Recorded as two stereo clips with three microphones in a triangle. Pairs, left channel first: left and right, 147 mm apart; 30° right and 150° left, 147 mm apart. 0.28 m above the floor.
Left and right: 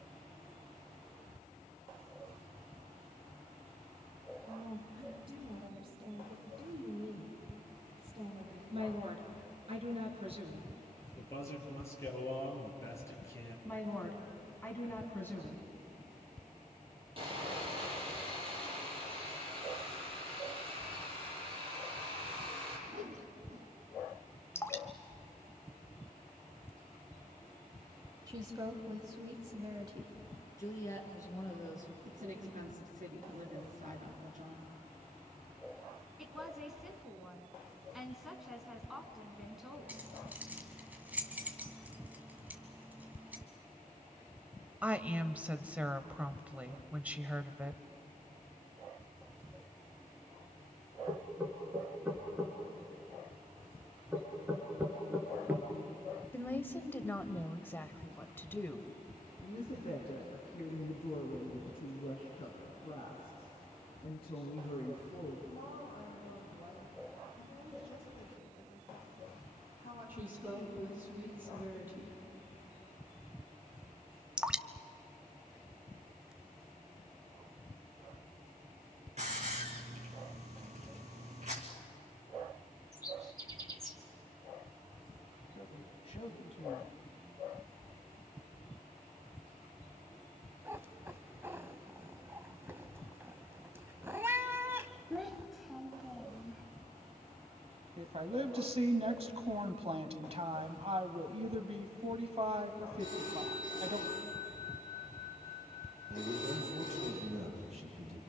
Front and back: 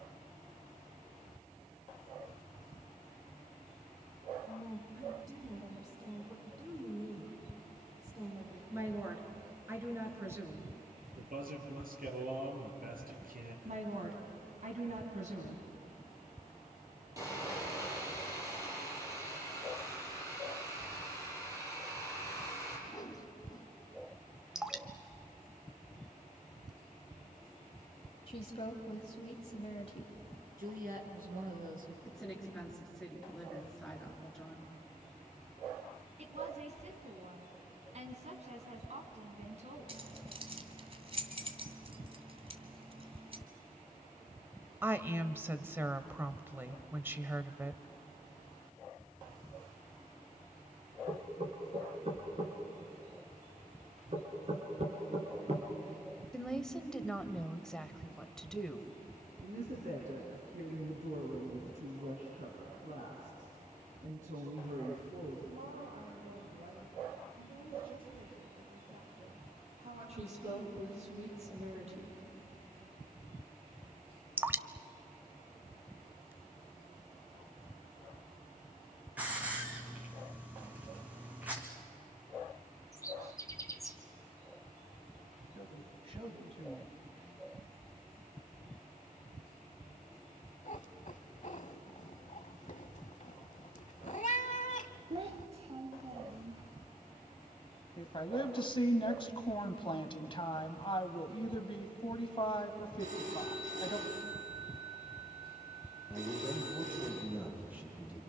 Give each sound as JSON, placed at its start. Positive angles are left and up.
{"t": 4.5, "sound": "a woman speaking", "azimuth_deg": -145, "distance_m": 8.5}
{"t": 8.7, "sound": "a woman speaking", "azimuth_deg": -135, "distance_m": 3.5}
{"t": 11.2, "sound": "a man speaking", "azimuth_deg": 160, "distance_m": 5.0}
{"t": 13.7, "sound": "a woman speaking", "azimuth_deg": 165, "distance_m": 2.0}
{"t": 17.2, "sound": "sawing", "azimuth_deg": -140, "distance_m": 7.0}
{"t": 22.9, "sound": "a whoosh", "azimuth_deg": -90, "distance_m": 1.4}
{"t": 24.6, "sound": "dripping", "azimuth_deg": 70, "distance_m": 1.1}
{"t": 28.3, "sound": "a woman speaking", "azimuth_deg": -40, "distance_m": 1.3}
{"t": 30.6, "sound": "a woman speaking", "azimuth_deg": 155, "distance_m": 4.0}
{"t": 32.0, "sound": "a woman speaking", "azimuth_deg": -115, "distance_m": 5.0}
{"t": 36.2, "sound": "a woman speaking", "azimuth_deg": 180, "distance_m": 2.5}
{"t": 39.9, "sound": "keys jangling", "azimuth_deg": -165, "distance_m": 1.5}
{"t": 44.8, "sound": "a woman speaking", "azimuth_deg": -155, "distance_m": 0.9}
{"t": 51.1, "sound": "knocking", "azimuth_deg": -165, "distance_m": 3.5}
{"t": 56.3, "sound": "a woman speaking", "azimuth_deg": 45, "distance_m": 1.0}
{"t": 59.4, "sound": "a woman speaking", "azimuth_deg": 135, "distance_m": 4.0}
{"t": 65.5, "sound": "a woman speaking", "azimuth_deg": 140, "distance_m": 8.5}
{"t": 70.1, "sound": "a woman speaking", "azimuth_deg": -170, "distance_m": 7.0}
{"t": 74.4, "sound": "dripping", "azimuth_deg": -160, "distance_m": 0.5}
{"t": 79.2, "sound": "a hiss", "azimuth_deg": -130, "distance_m": 3.0}
{"t": 82.9, "sound": "a bird", "azimuth_deg": 30, "distance_m": 1.6}
{"t": 85.5, "sound": "a man speaking", "azimuth_deg": 120, "distance_m": 2.0}
{"t": 90.7, "sound": "a cat meowing", "azimuth_deg": -20, "distance_m": 0.9}
{"t": 95.1, "sound": "a child speaking", "azimuth_deg": 180, "distance_m": 0.7}
{"t": 98.0, "sound": "a woman speaking", "azimuth_deg": -70, "distance_m": 1.6}
{"t": 103.0, "sound": "a phone ringing", "azimuth_deg": 120, "distance_m": 8.5}
{"t": 106.1, "sound": "a man speaking", "azimuth_deg": -130, "distance_m": 5.5}